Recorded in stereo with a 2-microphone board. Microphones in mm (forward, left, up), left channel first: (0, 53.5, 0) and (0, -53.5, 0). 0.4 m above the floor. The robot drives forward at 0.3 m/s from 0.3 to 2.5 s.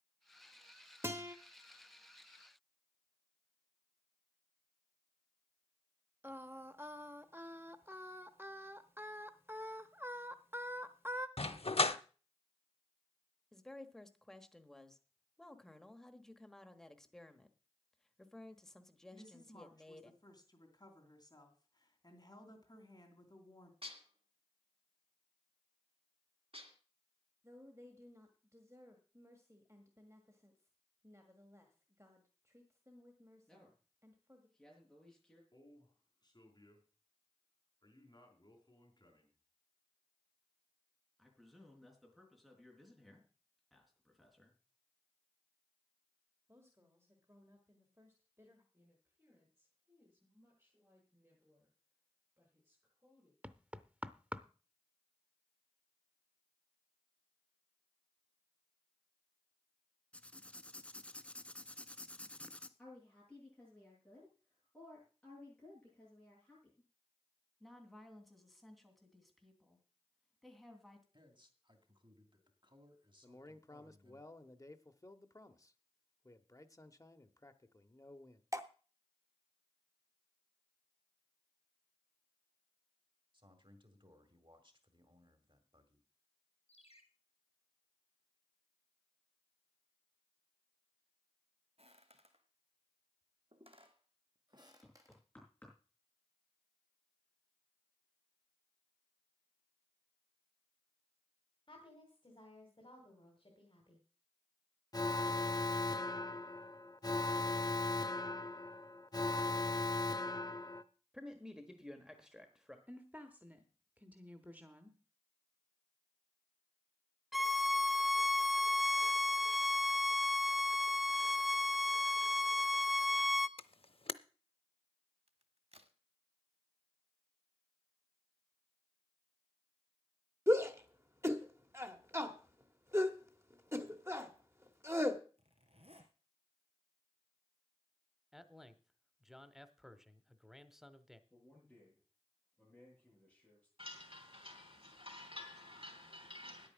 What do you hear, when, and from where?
1.0 s a guitar: 25° right (ahead or behind), 1.0 m
6.2 s singing: 20° right (ahead or behind), 0.8 m
11.4 s a dog barking: 70° left (ahead or behind), 0.7 m
13.5 s a woman speaking: 5° left (ahead or behind), 1.3 m
19.1 s a woman speaking: 40° left (ahead or behind), 3 m
23.8 s dishes clattering: 65° right (ahead or behind), 2 m
27.4 s a woman speaking: 25° right (ahead or behind), 1.6 m
33.5 s a man speaking: 5° left (ahead or behind), 6.5 m
35.5 s a man speaking: 45° left (ahead or behind), 4.5 m
41.2 s a man speaking: centre (ahead or behind), 4 m
46.5 s a woman speaking: 25° right (ahead or behind), 1.8 m
48.7 s a woman speaking: 25° right (ahead or behind), 7.5 m
53.4 s knocking: 15° right (ahead or behind), 0.5 m
60.1 s writing: 10° left (ahead or behind), 0.7 m
62.8 s a woman speaking: 10° left (ahead or behind), 9 m
67.6 s a woman speaking: centre (ahead or behind), 3 m
71.1 s a man speaking: 50° right (ahead or behind), 2.5 m
73.2 s a man speaking: 35° left (ahead or behind), 0.9 m
78.5 s dripping: 30° right (ahead or behind), 0.8 m
83.3 s a man speaking: 50° right (ahead or behind), 2 m
86.7 s a ringtone: 80° left, 2.5 m
91.8 s footsteps: 80° right, 2 m; by 95.2 s 30° right (ahead or behind), 1.5 m
94.8 s knocking: 15° left (ahead or behind), 6 m
101.7 s a woman speaking: 55° left (ahead or behind), 2.5 m
104.9 s an alarm: 40° left (ahead or behind), 0.6 m
111.1 s a man speaking: 5° right (ahead or behind), 1.2 m
112.9 s a woman speaking: 15° right (ahead or behind), 1.0 m
117.3 s a violin: centre (ahead or behind), 0.6 m
123.6 s a camera shutter: 65° left (ahead or behind), 0.5 m
125.3 s a crack: 70° right (ahead or behind), 1.2 m
130.5 s a shout: 25° right (ahead or behind), 1.3 m
135.4 s a zipper: 75° right (ahead or behind), 2.5 m
138.3 s a man speaking: 5° right (ahead or behind), 0.9 m
141.3 s a man speaking: 15° left (ahead or behind), 9 m
143.8 s a chime: 60° right (ahead or behind), 3 m